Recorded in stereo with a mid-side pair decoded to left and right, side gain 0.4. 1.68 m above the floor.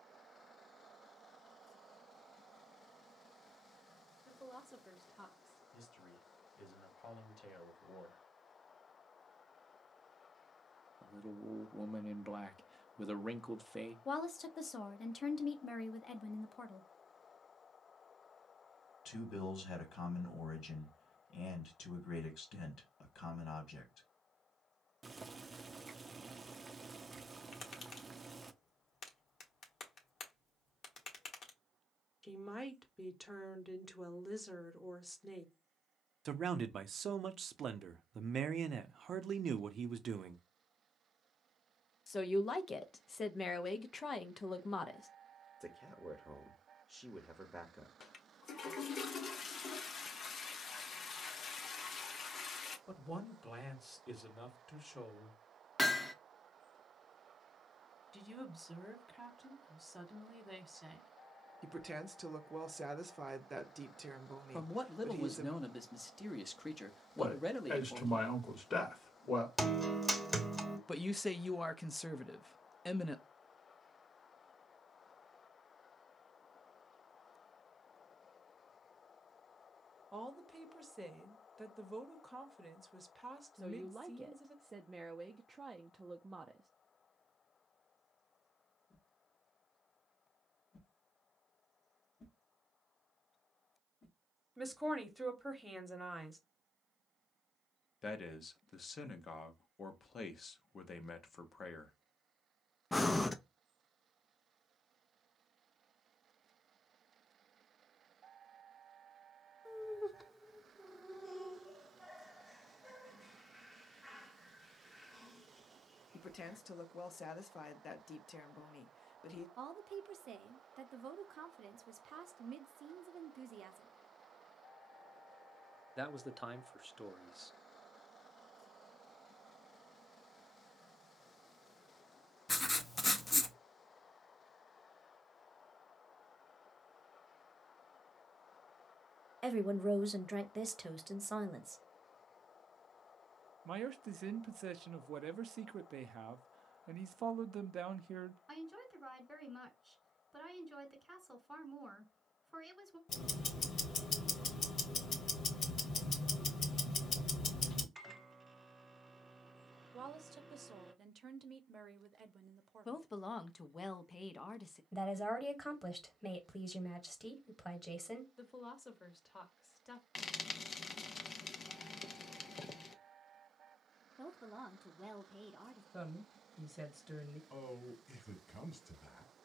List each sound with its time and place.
4.2 s a woman speaking: 15° left, 1.3 m; by 5.6 s 10° right, 0.7 m
5.7 s a man speaking: 65° left, 1.4 m
11.0 s a man speaking: 10° left, 0.8 m
14.1 s a woman speaking: 50° left, 0.8 m
19.1 s a man speaking: 70° left, 1.4 m
25.0 s boiling: 25° right, 0.6 m
27.5 s tapping: 65° left, 1.1 m
32.2 s a woman speaking: 15° left, 1.1 m
36.2 s a man speaking: 55° right, 0.6 m
42.1 s a woman speaking: 50° left, 0.6 m
45.6 s a man speaking: 10° right, 0.9 m
48.0 s a toilet flushing: 60° left, 0.7 m
52.9 s a man speaking: 15° left, 1.3 m
55.8 s hammering: 10° left, 1.0 m
58.1 s a woman speaking: 5° right, 1.3 m
61.6 s a woman speaking: 20° right, 0.8 m
64.5 s a man speaking: 25° left, 0.9 m
67.2 s a man speaking: 50° left, 1.1 m
69.6 s a guitar: 10° left, 1.3 m
70.9 s a man speaking: 20° left, 0.6 m
80.1 s a woman speaking: 10° right, 1.0 m
83.5 s a woman speaking: 20° right, 0.5 m
88.9 s a whoosh: 50° left, 1.0 m
94.6 s a woman speaking: straight ahead, 1.2 m
98.0 s a man speaking: 55° left, 0.8 m
102.9 s breathing: 25° left, 0.6 m
109.7 s laughter: 15° left, 1.1 m
116.1 s a woman speaking: 60° left, 0.7 m
119.6 s a woman speaking: 65° right, 0.7 m
126.0 s a man speaking: 5° left, 0.7 m
132.5 s writing: 25° left, 0.8 m
139.4 s a woman speaking: 20° right, 0.9 m
143.7 s a man speaking: 65° right, 0.5 m
148.5 s a woman speaking: straight ahead, 1.5 m
153.1 s ticking: 65° left, 1.3 m
157.9 s a microwave: 25° right, 0.7 m
159.9 s a woman speaking: 50° right, 0.8 m
162.8 s a woman speaking: 40° left, 0.7 m
164.9 s a woman speaking: 5° left, 1.4 m
168.4 s a woman speaking: 30° left, 1.1 m
170.2 s frying: 55° left, 0.6 m
174.2 s a woman speaking: 10° right, 0.8 m
175.9 s a woman speaking: straight ahead, 1.4 m
177.5 s a man speaking: 5° left, 1.5 m